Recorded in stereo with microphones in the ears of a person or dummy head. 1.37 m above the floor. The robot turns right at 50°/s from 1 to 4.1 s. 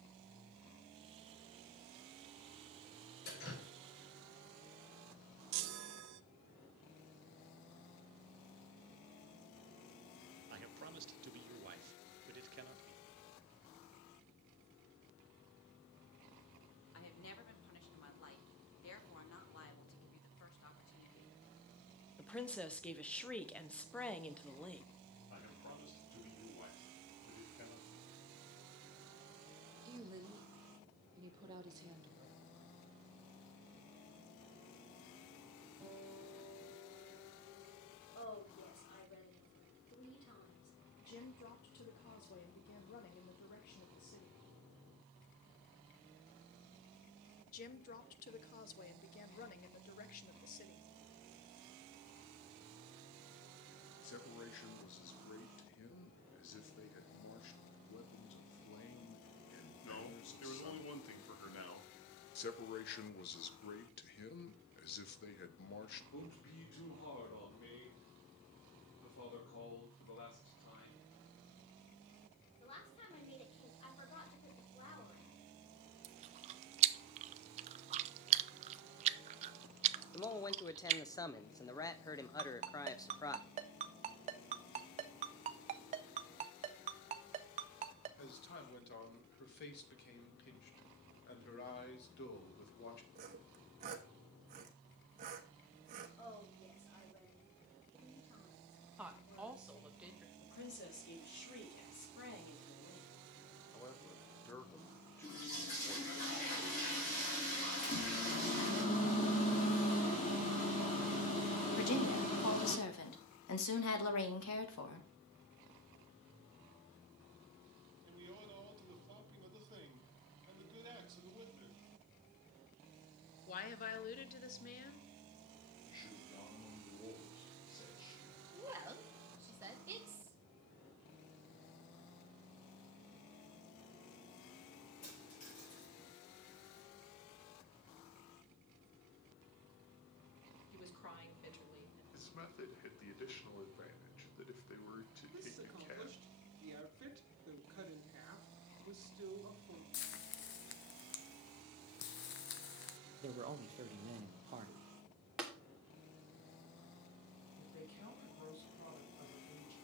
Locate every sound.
3.2 s dripping: 65° left (ahead or behind), 5.5 m; by 3.7 s 85° left, 5.5 m
5.5 s a chime: 60° right (ahead or behind), 0.7 m
10.5 s a man speaking: 50° right (ahead or behind), 0.8 m
16.9 s a woman speaking: 70° left (ahead or behind), 1.6 m
22.2 s a woman speaking: 5° left (ahead or behind), 0.7 m
25.3 s a man speaking: 55° left (ahead or behind), 7 m
29.9 s a woman speaking: 20° right (ahead or behind), 1.0 m
35.8 s a guitar: 5° left (ahead or behind), 3.5 m
38.1 s a woman speaking: 65° left (ahead or behind), 4.5 m
41.0 s a woman speaking: 55° left (ahead or behind), 0.9 m
47.5 s a woman speaking: 45° left (ahead or behind), 0.9 m
54.0 s a man speaking: 60° left (ahead or behind), 0.9 m
59.8 s a man speaking: 75° left (ahead or behind), 1.5 m
62.4 s a man speaking: 55° left (ahead or behind), 1.0 m
66.1 s a man speaking: 70° left (ahead or behind), 2.5 m
72.6 s a woman speaking: 30° left (ahead or behind), 2.5 m
76.0 s chewing: 40° right (ahead or behind), 0.5 m
80.1 s a man speaking: 20° left (ahead or behind), 0.6 m
82.4 s a ringtone: 35° right (ahead or behind), 0.5 m
88.2 s a man speaking: 55° left (ahead or behind), 2 m
93.2 s sawing: 35° right (ahead or behind), 1.0 m
96.2 s a woman speaking: 10° left (ahead or behind), 3 m
99.0 s a woman speaking: 5° right (ahead or behind), 1.2 m
100.4 s a woman speaking: 60° left (ahead or behind), 2.5 m
103.7 s a man speaking: 10° left (ahead or behind), 0.7 m
105.2 s a toilet flushing: 55° left (ahead or behind), 6.5 m
107.8 s a microwave: 35° left (ahead or behind), 2.5 m
111.8 s a woman speaking: 80° left, 1.6 m
118.0 s a man speaking: 20° right (ahead or behind), 2 m
123.5 s a woman speaking: 45° left (ahead or behind), 1.0 m
125.8 s a man speaking: 25° left (ahead or behind), 4 m
128.5 s a woman speaking: 15° right (ahead or behind), 1.5 m
135.0 s a dropped coin: 45° left (ahead or behind), 7 m
140.7 s a woman speaking: 65° left (ahead or behind), 2 m
142.1 s a man speaking: 60° left (ahead or behind), 1.2 m
145.3 s a woman speaking: 65° right (ahead or behind), 1.2 m
149.9 s frying: 60° left (ahead or behind), 0.6 m
153.2 s a man speaking: 40° right (ahead or behind), 0.7 m
155.4 s tapping: 5° right (ahead or behind), 1.5 m
157.6 s a woman speaking: 55° left (ahead or behind), 7 m